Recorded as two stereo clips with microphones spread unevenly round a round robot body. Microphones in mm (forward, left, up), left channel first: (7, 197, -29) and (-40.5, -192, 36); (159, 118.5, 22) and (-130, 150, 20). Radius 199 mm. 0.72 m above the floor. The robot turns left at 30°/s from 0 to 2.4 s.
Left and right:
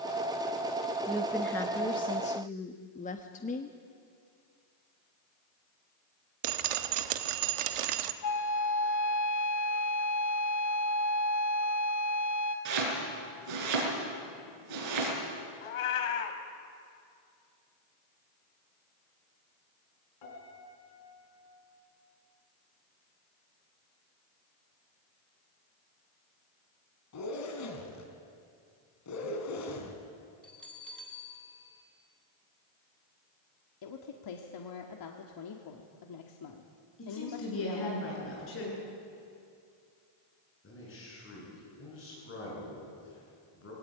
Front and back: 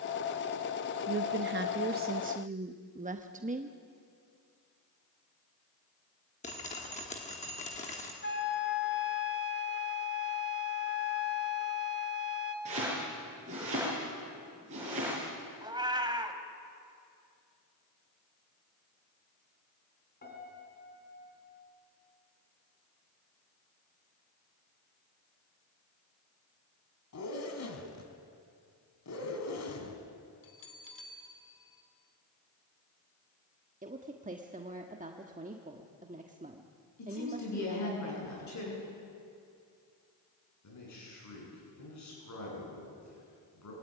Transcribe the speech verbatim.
You've been happier since you left me? It will take place somewhere about the twenty-fourth of next month. It and seems you must to be ahead right now, too. Let me shriek. Indescribable. Bro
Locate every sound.
1.1 s a woman speaking: 165° left, 0.8 m; by 3.8 s 125° left, 0.8 m
6.4 s dripping: 80° right, 1.0 m
8.2 s a flute: 45° left, 2 m
12.7 s chopping: 110° right, 5.5 m
15.6 s a cat meowing: 95° left, 1.9 m
20.2 s a piano: 55° left, 5 m
27.1 s a zipper: 30° left, 2.5 m
30.4 s a bell: straight ahead, 2.5 m
33.8 s a woman speaking: 110° left, 1.4 m
37.0 s a woman speaking: 20° left, 9.5 m
40.6 s a man speaking: 20° left, 9.5 m